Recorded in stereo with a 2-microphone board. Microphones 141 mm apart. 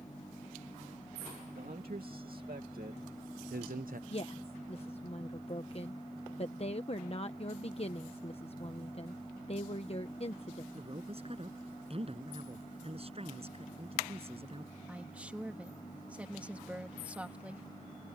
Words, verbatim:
The hunters suspected his intent. Yes, Missus Mungo broke in. But they were not your beginnings, Missus Wilmington. They were your incident. The rope is cut up and unraveled, and the strands cut into pieces about... I'm sure of it, said Missus Bird softly.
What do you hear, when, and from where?
1.6 s a man speaking: 85° right; by 4.0 s 70° right (ahead or behind)
4.1 s a woman speaking: 40° left (ahead or behind)
10.7 s a man speaking: 40° right (ahead or behind)
14.9 s a woman speaking: 10° right (ahead or behind)